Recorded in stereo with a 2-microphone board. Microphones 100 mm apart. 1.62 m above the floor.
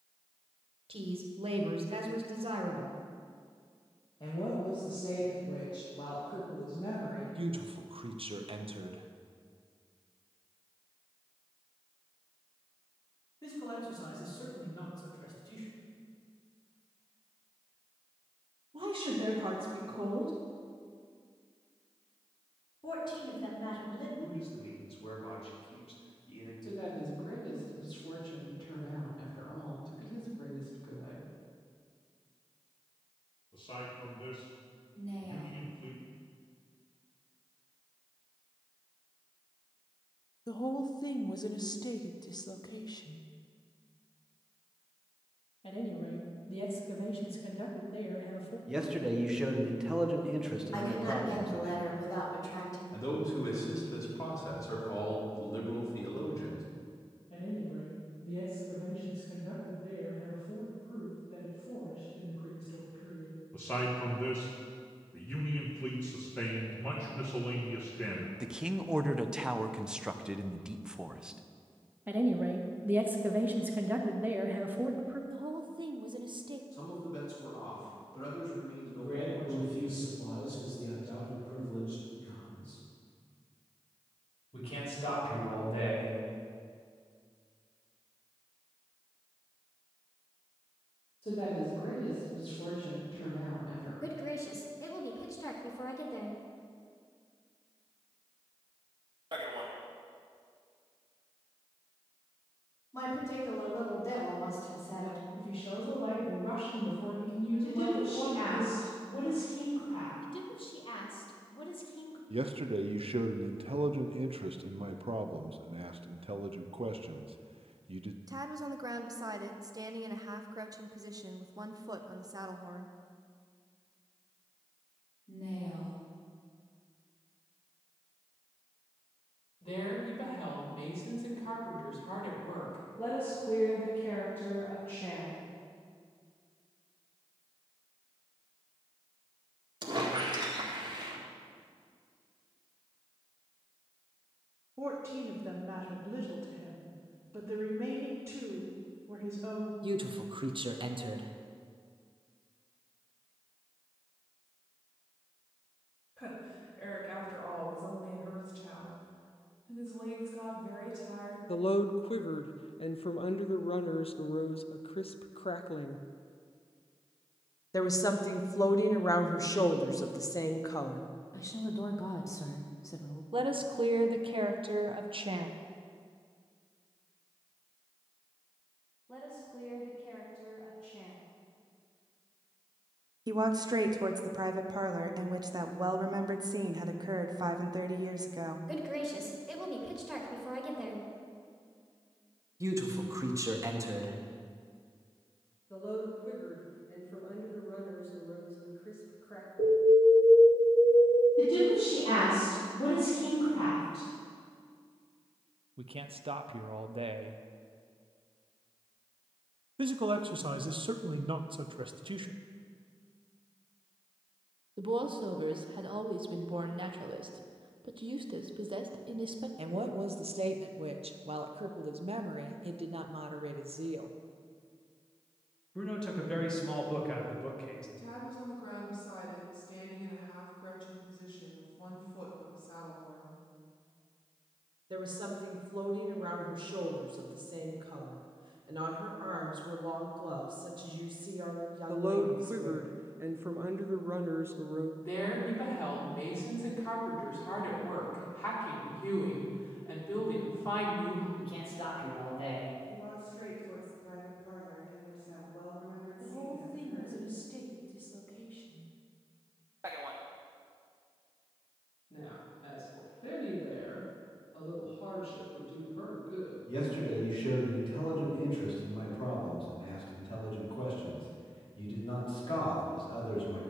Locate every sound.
0.9 s a woman speaking: 65° right (ahead or behind), 1.5 m
4.2 s a woman speaking: 50° left (ahead or behind), 2 m
7.3 s a man speaking: 65° right (ahead or behind), 0.8 m
13.4 s a man speaking: 40° left (ahead or behind), 4 m
18.7 s a woman speaking: 60° right (ahead or behind), 1.7 m
22.8 s a woman speaking: 50° left (ahead or behind), 4 m
24.2 s a man speaking: 70° left (ahead or behind), 3 m
26.6 s a woman speaking: 50° left (ahead or behind), 4.5 m
33.5 s a man speaking: 55° left (ahead or behind), 2.5 m
34.9 s a woman speaking: 80° left, 5 m
40.5 s a woman speaking: 40° left (ahead or behind), 0.8 m
45.6 s a woman speaking: 70° left (ahead or behind), 2 m
48.7 s a man speaking: 5° right (ahead or behind), 1.4 m
50.7 s a woman speaking: 35° left (ahead or behind), 3.5 m
52.9 s a man speaking: 35° left (ahead or behind), 3 m
57.3 s a woman speaking: 85° left, 3 m
63.5 s a man speaking: 15° left (ahead or behind), 1.5 m
68.4 s a man speaking: 5° right (ahead or behind), 0.7 m
72.1 s a woman speaking: 20° right (ahead or behind), 1.3 m
75.3 s a woman speaking: 50° right (ahead or behind), 0.9 m
76.7 s a man speaking: 40° left (ahead or behind), 5 m
78.9 s a man speaking: 30° left (ahead or behind), 4.5 m
84.5 s a man speaking: 85° left, 4 m
91.2 s a woman speaking: 80° left, 3.5 m
94.0 s a woman speaking: 35° left (ahead or behind), 2 m
99.3 s a man speaking: 45° right (ahead or behind), 3 m
102.9 s a woman speaking: 30° left (ahead or behind), 4.5 m
105.4 s a woman speaking: 80° left, 3.5 m
107.6 s a woman speaking: 80° left, 3.5 m
110.2 s a woman speaking: 60° left (ahead or behind), 1.8 m
112.3 s a man speaking: 70° right (ahead or behind), 0.7 m
118.3 s a woman speaking: 35° right (ahead or behind), 0.8 m
125.3 s a woman speaking: 65° left (ahead or behind), 4 m
129.6 s a woman speaking: 85° left, 3.5 m
133.0 s a woman speaking: 20° left (ahead or behind), 2.0 m
139.8 s a squeak: 45° right (ahead or behind), 1.7 m
144.8 s a woman speaking: 25° right (ahead or behind), 2.5 m
149.8 s a man speaking: 55° right (ahead or behind), 0.7 m
156.2 s a woman speaking: 20° left (ahead or behind), 3 m
161.5 s a woman speaking: 70° left (ahead or behind), 0.5 m
167.7 s a woman speaking: 35° left (ahead or behind), 0.8 m
171.3 s a woman speaking: 30° left (ahead or behind), 0.8 m
173.3 s a woman speaking: 60° right (ahead or behind), 0.8 m
179.1 s a woman speaking: 10° left (ahead or behind), 1.8 m
183.3 s a woman speaking: 40° right (ahead or behind), 0.8 m
188.7 s a woman speaking: centre (ahead or behind), 2.5 m
192.6 s a man speaking: 30° right (ahead or behind), 1.2 m
195.7 s a woman speaking: 25° left (ahead or behind), 2.5 m
199.6 s an alarm: 60° left (ahead or behind), 4.5 m
201.4 s a woman speaking: 75° left (ahead or behind), 3.5 m
205.8 s a man speaking: 70° right (ahead or behind), 0.6 m
209.8 s a man speaking: 55° right (ahead or behind), 0.7 m
214.8 s a woman speaking: 55° right (ahead or behind), 0.8 m
219.6 s a woman speaking: 75° right (ahead or behind), 0.8 m
225.8 s a man speaking: 10° left (ahead or behind), 2 m
228.0 s a woman speaking: 65° left (ahead or behind), 2.5 m
234.9 s a woman speaking: 50° right (ahead or behind), 1.4 m
241.9 s a woman speaking: 25° right (ahead or behind), 0.8 m
245.0 s a woman speaking: 25° left (ahead or behind), 4 m
251.4 s a man speaking: 65° left (ahead or behind), 4.5 m
252.9 s a woman speaking: 75° left (ahead or behind), 3 m
256.2 s a woman speaking: 20° left (ahead or behind), 2.5 m
259.8 s a man speaking: 25° right (ahead or behind), 0.9 m
262.1 s a woman speaking: 80° left, 3.5 m
266.7 s a man speaking: 60° left (ahead or behind), 4 m